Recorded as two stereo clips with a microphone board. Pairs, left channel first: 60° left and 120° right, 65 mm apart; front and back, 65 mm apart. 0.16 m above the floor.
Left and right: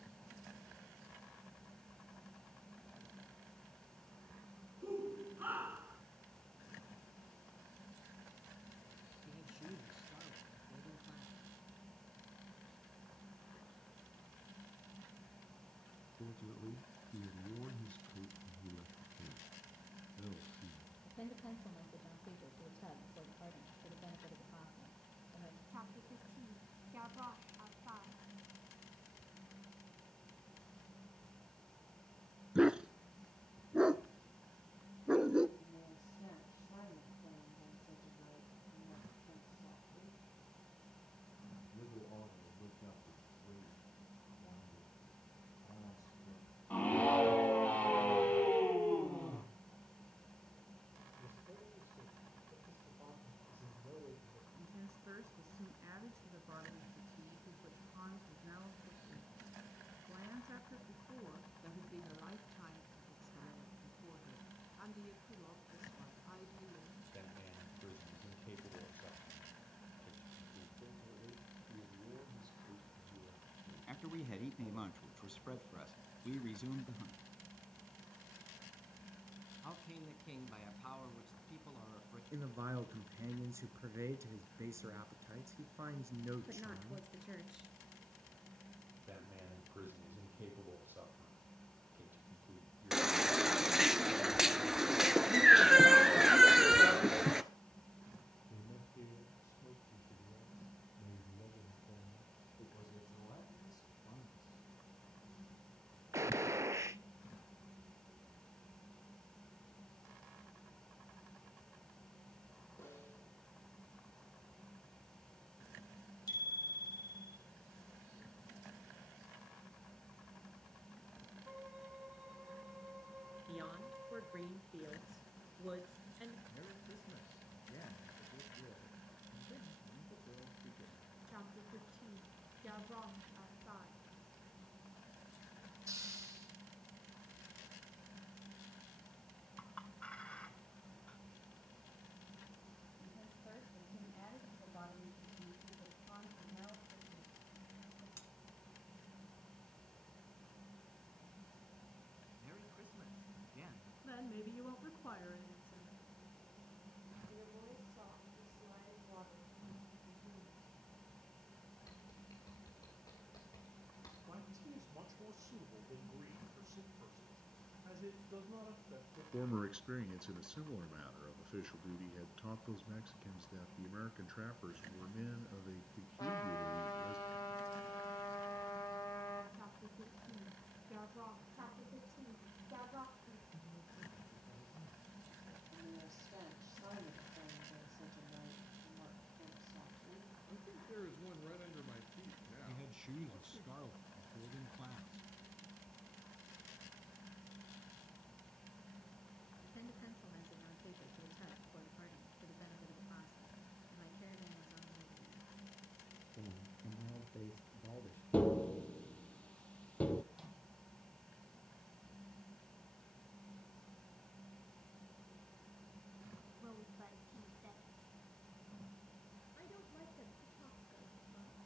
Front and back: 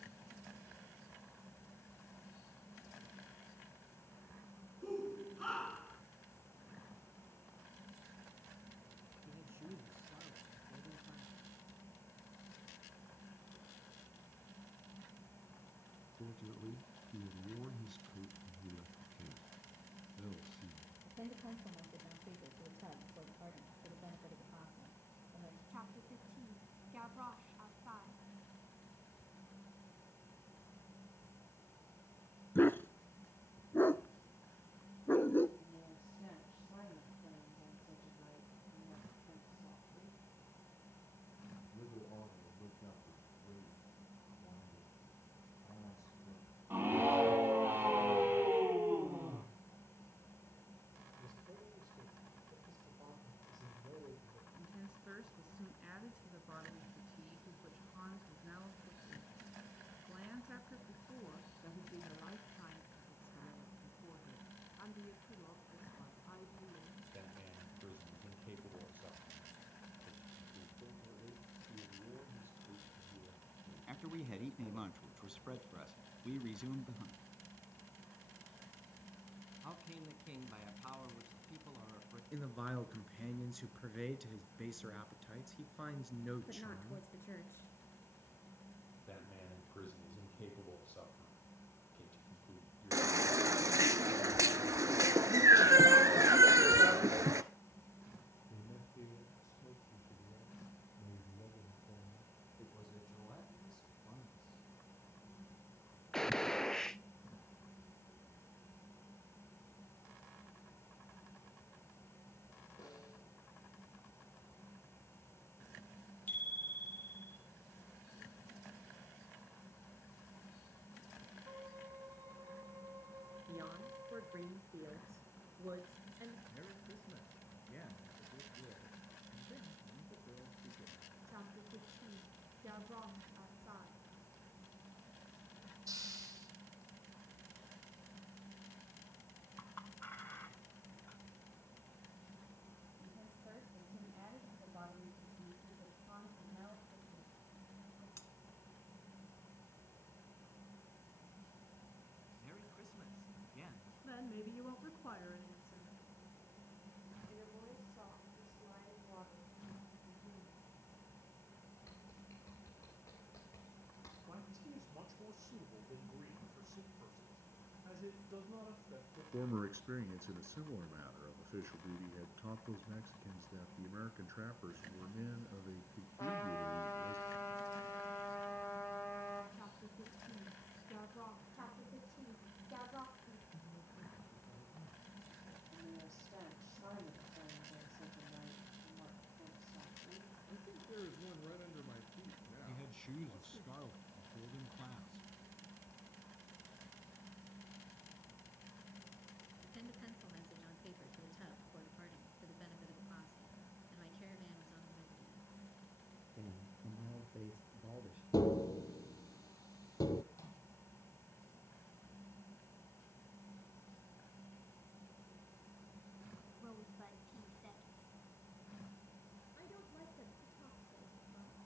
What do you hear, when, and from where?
4.8 s a shout: 90° right, 1.5 m; by 6.0 s 65° right, 1.8 m
9.2 s a man speaking: 165° left, 2 m
16.2 s a man speaking: 95° left, 1.3 m
21.1 s a woman speaking: 125° left, 4 m
25.7 s a woman speaking: 130° right, 1.4 m
32.5 s a dog barking: 45° right, 0.7 m
35.6 s a woman speaking: 65° left, 9.5 m
41.7 s a man speaking: 35° left, 6 m
46.7 s a scream: 125° left, 4.5 m
51.2 s a man speaking: 170° right, 5 m
54.5 s a woman speaking: 110° right, 2 m
60.9 s a woman speaking: 30° right, 1.9 m
67.0 s a man speaking: 125° left, 3.5 m
70.8 s a man speaking: 125° right, 5 m
73.9 s a man speaking: 125° left, 1.2 m
79.6 s a man speaking: 140° left, 1.5 m
82.3 s a man speaking: 95° right, 1.6 m
86.5 s a woman speaking: 40° right, 2.5 m
89.0 s a man speaking: 65° right, 6 m
92.9 s a baby crying: 160° left, 0.9 m
98.5 s a man speaking: 25° left, 4 m
102.6 s a man speaking: 80° left, 6.5 m
106.1 s a gunshot: 80° right, 0.5 m
112.8 s a snare drum: 15° left, 7 m
116.3 s a bicycle bell: 65° left, 3.5 m
121.5 s a violin: 175° left, 3.5 m
123.5 s a woman speaking: 155° left, 1.9 m
126.5 s a man speaking: 65° left, 2 m
131.3 s a woman speaking: 170° left, 2 m
135.9 s a hiss: 155° right, 6.5 m
139.6 s a clink: 5° left, 1.3 m
143.0 s a woman speaking: 125° left, 4.5 m
148.2 s cutlery clinking: 25° left, 0.8 m
152.4 s a man speaking: 80° right, 1.5 m
154.0 s a woman speaking: 20° left, 2.0 m
157.3 s a woman speaking: 100° right, 9 m
161.8 s typing on a keyboard: 35° left, 5.5 m
164.3 s a man speaking: 150° right, 6 m
169.3 s a man speaking: 165° left, 1.5 m
176.2 s a trumpet: 40° left, 4.5 m
179.5 s a woman speaking: 55° right, 1.8 m
181.5 s a woman speaking: 85° right, 8 m
183.2 s a man speaking: 20° right, 3.5 m
185.7 s a woman speaking: 145° right, 7.5 m
190.5 s a man speaking: straight ahead, 2 m
192.7 s a man speaking: 60° right, 1.1 m
199.6 s a woman speaking: 90° left, 2.5 m
206.4 s a man speaking: 115° left, 3.5 m
208.3 s tapping: 5° right, 0.9 m
210.3 s a microwave: 35° right, 4.5 m
216.5 s a woman speaking: 105° right, 1.6 m
219.6 s a woman speaking: 20° left, 1.9 m